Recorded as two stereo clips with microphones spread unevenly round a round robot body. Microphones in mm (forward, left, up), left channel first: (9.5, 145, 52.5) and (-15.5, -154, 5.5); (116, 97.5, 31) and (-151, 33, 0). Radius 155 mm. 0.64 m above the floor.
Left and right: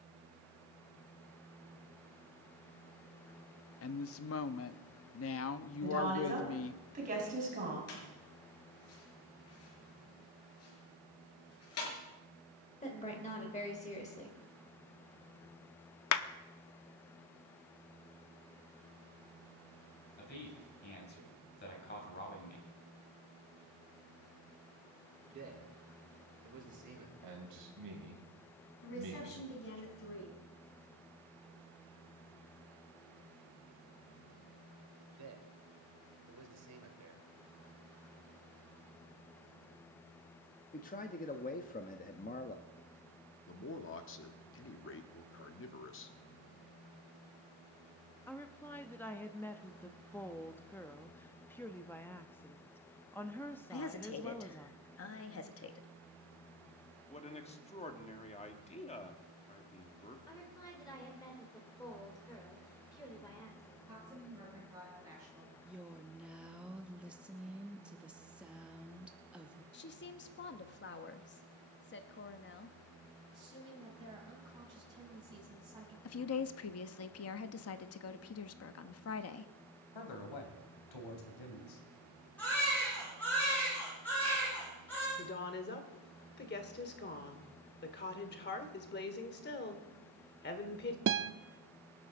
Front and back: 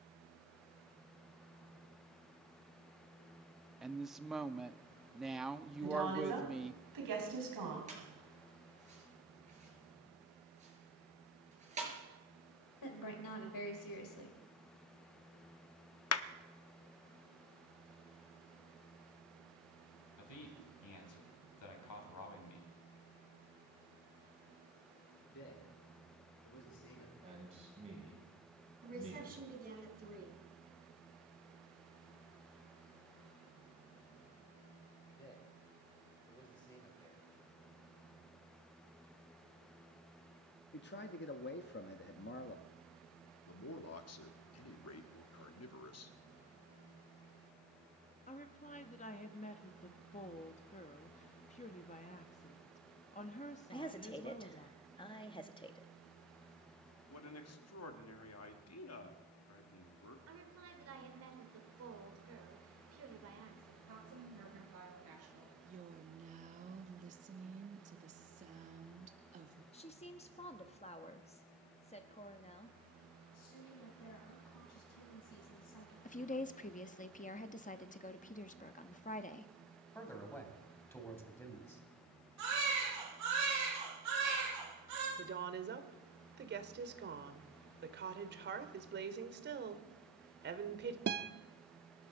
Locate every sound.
3.8 s a woman speaking: 115° left, 0.8 m
5.8 s a woman speaking: 160° right, 4.5 m
7.9 s a squeak: 130° left, 5.5 m
12.8 s a woman speaking: 15° left, 3 m
16.1 s a clap: 45° left, 0.8 m
20.2 s a man speaking: 25° left, 3.5 m
25.3 s a man speaking: 30° right, 7 m
27.2 s a man speaking: 95° right, 4.5 m
28.8 s a woman speaking: 135° left, 4.5 m
35.1 s a man speaking: 65° right, 2.5 m
40.7 s a man speaking: 30° left, 0.9 m
43.5 s a man speaking: 35° left, 1.5 m
48.3 s a woman speaking: 15° right, 0.8 m
53.7 s a woman speaking: 85° left, 1.2 m
57.1 s a man speaking: 15° left, 1.6 m
60.3 s a woman speaking: 165° left, 2.5 m
63.9 s a woman speaking: 175° right, 8.5 m
65.7 s a woman speaking: 160° right, 0.7 m
69.7 s a woman speaking: 65° left, 0.9 m
73.3 s a woman speaking: 20° right, 5.5 m
76.0 s a woman speaking: 70° left, 0.8 m
80.0 s a man speaking: 95° left, 3.5 m
82.4 s a baby crying: 170° left, 9.5 m
85.2 s a woman speaking: 145° left, 1.8 m
91.1 s a guitar: 125° right, 0.6 m